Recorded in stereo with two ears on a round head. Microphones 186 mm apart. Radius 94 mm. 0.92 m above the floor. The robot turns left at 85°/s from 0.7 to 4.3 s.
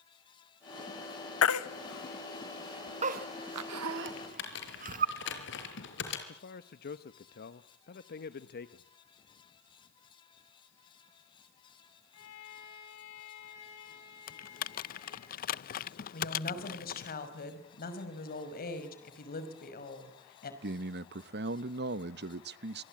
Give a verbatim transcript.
So far as Sir Joseph could tell, not a thing had been taken. We know nothing of his childhood, nothing of his old age, if he lived to be old. And gaining a profound knowledge of its feast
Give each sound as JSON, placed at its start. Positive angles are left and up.
{"t": 1.4, "sound": "a baby crying", "side_deg": 75, "distance_m": 1.3}
{"t": 4.0, "sound": "typing on a keyboard", "side_deg": 75, "distance_m": 4.5}
{"t": 6.3, "sound": "a man speaking", "side_deg": 50, "distance_m": 1.0}
{"t": 12.1, "sound": "a violin", "side_deg": 85, "distance_m": 7.0}
{"t": 14.3, "sound": "typing on a keyboard", "side_deg": 45, "distance_m": 0.6}
{"t": 16.1, "sound": "a woman speaking", "side_deg": 45, "distance_m": 5.5}
{"t": 20.6, "sound": "a man speaking", "side_deg": -55, "distance_m": 0.9}